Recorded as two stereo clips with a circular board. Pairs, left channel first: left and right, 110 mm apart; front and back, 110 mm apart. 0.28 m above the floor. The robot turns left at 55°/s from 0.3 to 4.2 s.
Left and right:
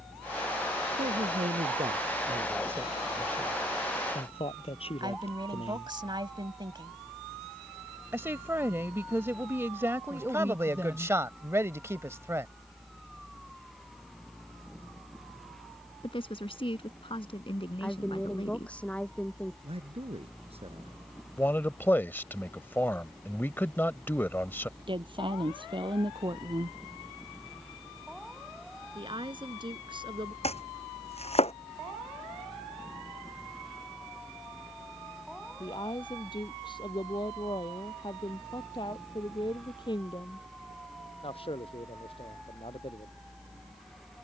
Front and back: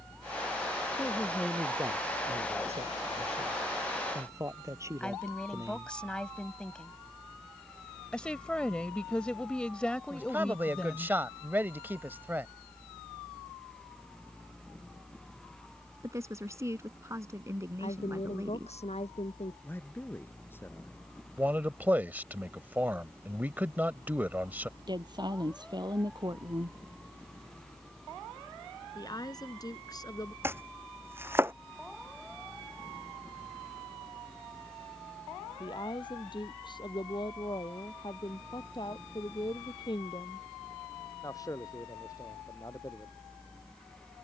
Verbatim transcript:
So his name is Beth, no doubt, but I said, I thought that she liked I've been reading books and I've been thinking. I say Friday because it will be exactly a week then. He's probably a good shot, ready to keep his threat. But this was received with positive indignation by the ladies. Books and I've been thinking. Why, Julie, said I. Wanted a place to make a farm, and we could not do it on Sunday. Dead silence fell in the courtroom. The eyes of dukes of the... The eyes of dukes of the blood royal have been plucked out for the good of the kingdom. Now surely he would understand, but not a bit of it.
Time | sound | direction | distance
1.0 | a man speaking | 65° right | ?
5.0 | a woman speaking | 80° right | ?
8.1 | a woman speaking | 65° right | ?
10.1 | a man speaking | 130° right | ?
16.0 | a woman speaking | 120° left | ?
17.8 | a woman speaking | 10° left | ?
19.6 | a man speaking | 70° right | ?
21.4 | a man speaking | 130° left | ?
24.8 | a woman speaking | 130° right | ?
28.9 | a woman speaking | 50° right | ?
30.4 | chopping | 110° left | ?
35.6 | a woman speaking | 45° left | ?
41.2 | a man speaking | 55° left | ?